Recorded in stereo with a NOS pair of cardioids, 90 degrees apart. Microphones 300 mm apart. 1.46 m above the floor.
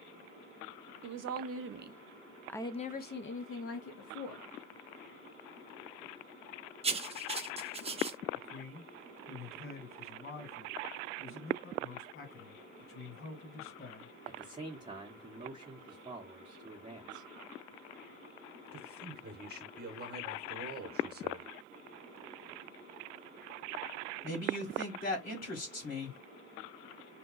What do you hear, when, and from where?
1.0 s a woman speaking: 60° right, 0.9 m; by 4.5 s 60° left, 1.3 m
6.8 s writing: 20° right, 0.5 m
8.3 s a man speaking: 45° left, 2.0 m
14.3 s a man speaking: 20° right, 0.9 m
18.7 s a man speaking: 35° right, 1.1 m
24.2 s a man speaking: 55° left, 1.8 m